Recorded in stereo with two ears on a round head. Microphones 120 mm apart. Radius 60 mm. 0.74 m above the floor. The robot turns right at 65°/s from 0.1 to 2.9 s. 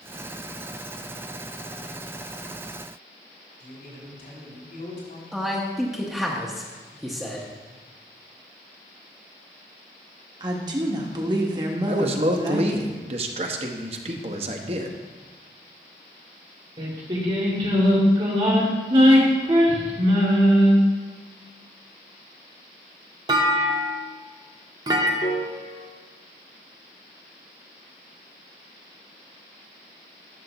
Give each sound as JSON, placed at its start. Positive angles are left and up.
{"t": 3.6, "sound": "a man speaking", "side_deg": 70, "distance_m": 3.5}
{"t": 5.3, "sound": "a man speaking", "side_deg": -5, "distance_m": 0.9}
{"t": 10.4, "sound": "a woman speaking", "side_deg": -30, "distance_m": 1.0}
{"t": 11.9, "sound": "a man speaking", "side_deg": -45, "distance_m": 0.8}
{"t": 16.8, "sound": "singing", "side_deg": -40, "distance_m": 2.0}
{"t": 23.3, "sound": "a clunk", "side_deg": -30, "distance_m": 0.8}
{"t": 25.2, "sound": "a piano", "side_deg": 45, "distance_m": 0.8}